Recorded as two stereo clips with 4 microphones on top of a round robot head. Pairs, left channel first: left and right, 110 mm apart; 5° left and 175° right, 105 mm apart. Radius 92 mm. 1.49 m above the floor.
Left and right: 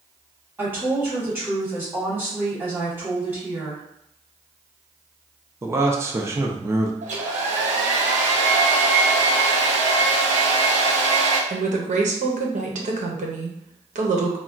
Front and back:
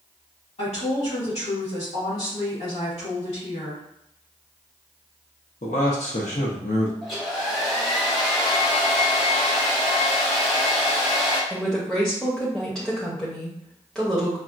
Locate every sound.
0.6 s a woman speaking: 20° right, 1.9 m
5.6 s a man speaking: 30° right, 0.5 m
7.0 s a hair dryer: 85° right, 0.8 m
11.5 s a woman speaking: 80° right, 0.8 m